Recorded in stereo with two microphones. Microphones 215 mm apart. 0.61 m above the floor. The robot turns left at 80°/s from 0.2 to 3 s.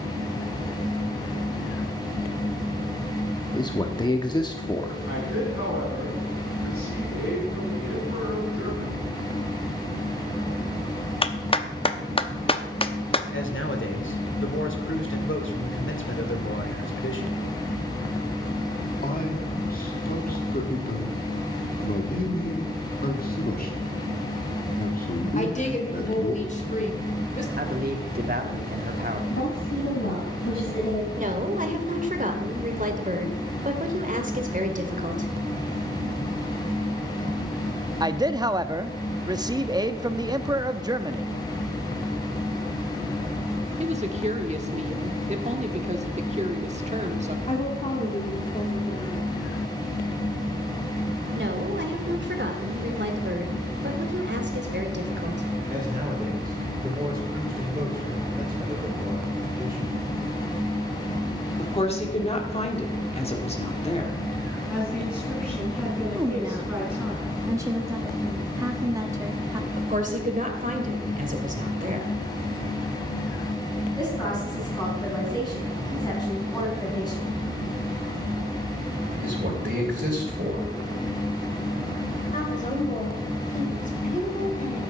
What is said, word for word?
is what they exist for. I did, however, see a from the Emperor of Germany. As nowadays, the Moors cruised in boats from the commencement of their Moorish expedition. I subsequently my beauty and selection. I dig into the hole each stream. I believe devoutly in her power. No, I have not forgotten, replied the bird, but what you ask is very difficult. I did, however, receive aid from the Emperor of Germany. It was a curious meal, if only because of the curious terms. I will follow you. No, I have not forgotten, replied the bird, but what you ask is very difficult. As nowadays, the Moors cruised in boats from the commencement of their Moorish expedition. Of course, he could not find it, as it was not there. As the inscription had been erased by time. And she looked up at him, half in banter, half... Of course, he could not find it, as it was not there. This process is called fertilization, conception, or fermentation. Is what they exist for.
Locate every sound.
3.5 s a man speaking: 20° left (ahead or behind), 0.8 m
5.1 s a man speaking: 80° left, 6 m
11.2 s a clap: 25° left (ahead or behind), 0.8 m
13.3 s a man speaking: 65° left (ahead or behind), 1.8 m
19.0 s a man speaking: 45° left (ahead or behind), 1.6 m
25.4 s a woman speaking: 35° left (ahead or behind), 2 m
27.6 s a man speaking: 45° right (ahead or behind), 1.5 m
29.3 s a woman speaking: 70° left (ahead or behind), 4 m
31.2 s a woman speaking: 40° right (ahead or behind), 1.8 m
38.0 s a man speaking: 20° right (ahead or behind), 0.5 m
43.8 s a woman speaking: 30° right (ahead or behind), 1.4 m
47.5 s a woman speaking: 30° left (ahead or behind), 1.4 m
51.4 s a woman speaking: 55° right (ahead or behind), 2 m
55.7 s a man speaking: 15° right (ahead or behind), 2.5 m
61.6 s a woman speaking: 30° left (ahead or behind), 1.9 m
64.7 s a woman speaking: centre (ahead or behind), 6 m
66.1 s a woman speaking: 15° right (ahead or behind), 1.1 m
69.8 s a woman speaking: 35° right (ahead or behind), 2.5 m
74.0 s a woman speaking: 20° left (ahead or behind), 6 m
79.2 s a man speaking: 50° right (ahead or behind), 3.5 m
82.3 s a woman speaking: 35° left (ahead or behind), 3.5 m